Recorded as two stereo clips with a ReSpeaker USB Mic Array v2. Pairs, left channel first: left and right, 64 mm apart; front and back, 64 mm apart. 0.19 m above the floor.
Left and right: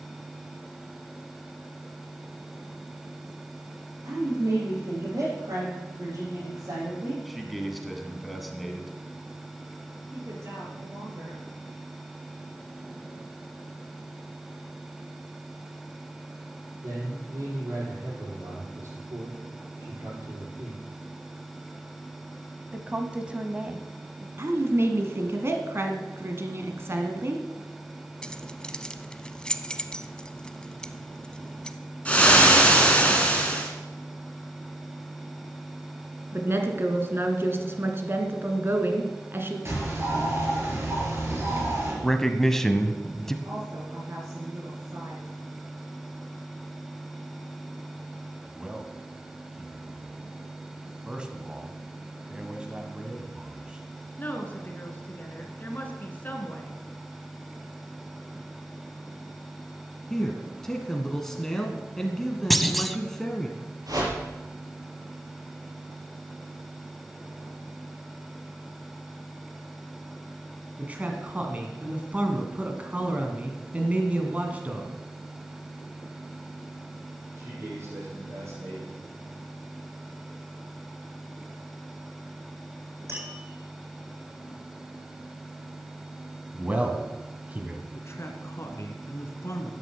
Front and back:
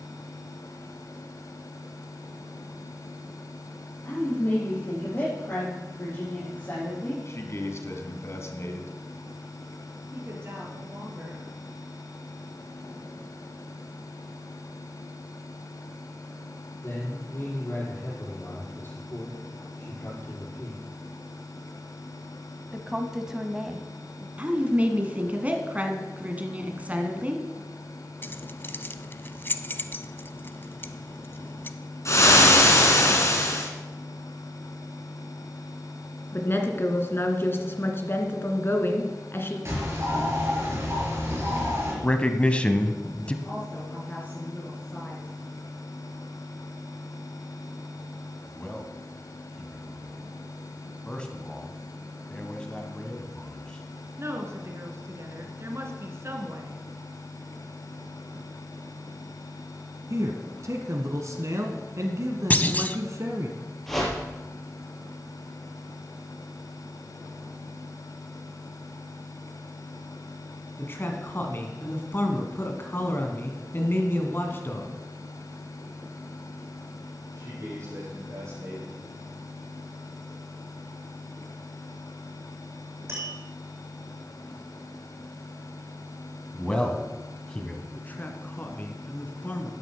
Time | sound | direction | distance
4.0 | a woman speaking | 60° right | 6 m
7.2 | a man speaking | straight ahead | 2 m
10.1 | a woman speaking | 130° right | 4.5 m
16.8 | a man speaking | 55° right | 7.5 m
22.7 | a woman speaking | 115° right | 1.2 m
24.4 | a woman speaking | 120° right | 1.7 m
28.2 | keys jangling | 25° left | 0.8 m
32.0 | frying | 25° left | 2.5 m
36.3 | a woman speaking | 45° right | 2 m
39.6 | a bird | 135° right | 4.5 m
42.0 | a man speaking | 20° left | 1.0 m
43.4 | a woman speaking | 60° right | 3 m
48.5 | a man speaking | 45° right | 1.6 m
54.2 | a woman speaking | 145° left | 2.5 m
60.1 | a man speaking | 170° left | 1.5 m
62.5 | a clunk | 5° left | 0.7 m
63.9 | a whoosh | 85° right | 5.5 m
70.8 | a man speaking | 35° right | 2 m
77.4 | a man speaking | 135° right | 7 m
83.1 | tapping | 130° right | 8 m
86.5 | a man speaking | 60° right | 1.8 m
87.9 | a man speaking | 60° left | 1.8 m